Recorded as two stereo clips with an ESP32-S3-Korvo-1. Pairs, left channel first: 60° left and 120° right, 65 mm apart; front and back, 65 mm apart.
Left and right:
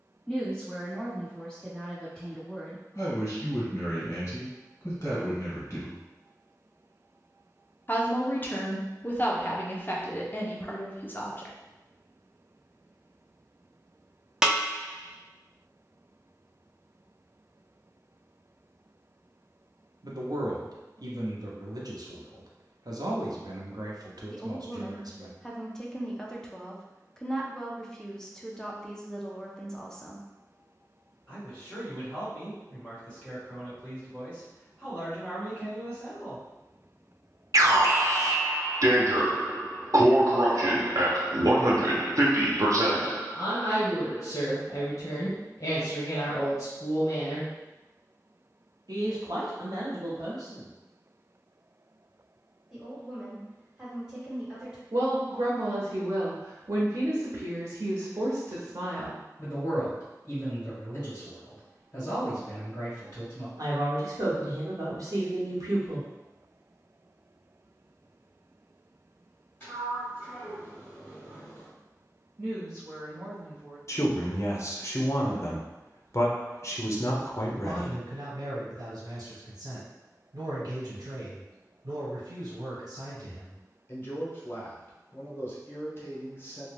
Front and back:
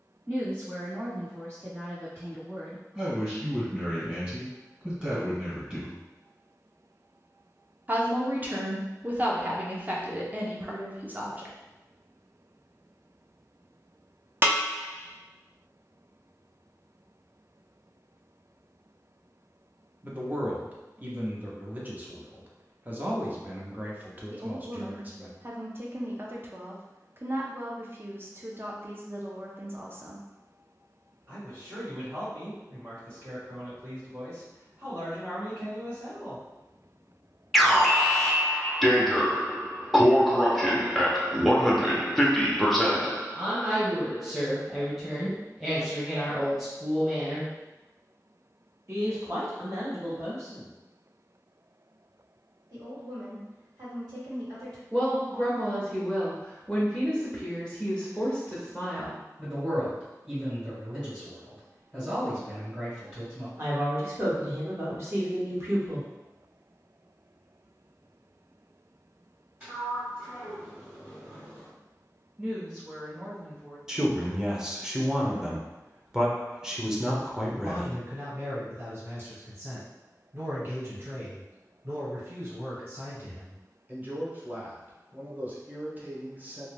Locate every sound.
0.3 s a woman speaking: 145° left, 1.7 m
3.0 s a man speaking: 110° left, 1.6 m
7.9 s a woman speaking: 120° left, 0.6 m
14.4 s a snare drum: 165° left, 0.8 m
20.0 s a man speaking: 115° right, 0.6 m
24.3 s a woman speaking: 140° left, 0.5 m
31.3 s a man speaking: 135° left, 1.6 m
37.5 s an alarm: 90° right, 0.6 m
43.4 s a woman speaking: 95° left, 0.8 m
48.9 s a man speaking: 135° right, 0.8 m
52.7 s a woman speaking: 160° left, 1.7 m
54.9 s a woman speaking: 90° right, 0.7 m
59.4 s a man speaking: 115° left, 1.5 m
63.6 s a woman speaking: 130° right, 1.0 m
69.6 s a sliding door: 120° left, 1.8 m
72.4 s a woman speaking: 115° right, 0.8 m
73.9 s a man speaking: 100° left, 0.6 m
77.5 s a man speaking: 125° right, 1.3 m
83.9 s a man speaking: 120° left, 0.8 m